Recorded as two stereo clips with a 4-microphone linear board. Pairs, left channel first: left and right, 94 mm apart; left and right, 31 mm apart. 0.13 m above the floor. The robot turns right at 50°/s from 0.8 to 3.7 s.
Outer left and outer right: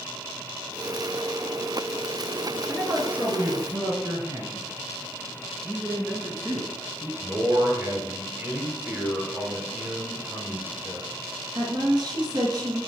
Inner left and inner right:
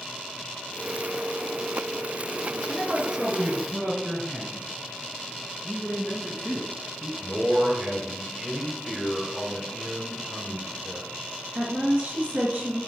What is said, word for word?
Now let's trouble you to put up your hand. You remember too. Nor had he any fear on an incoming step. At last she said she would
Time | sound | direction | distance
2.7 | a man speaking | straight behind | 2.5 m
5.6 | a man speaking | 25° right (ahead or behind) | 1.3 m
7.2 | a man speaking | 15° right (ahead or behind) | 2 m
11.6 | a woman speaking | 45° right (ahead or behind) | 2.5 m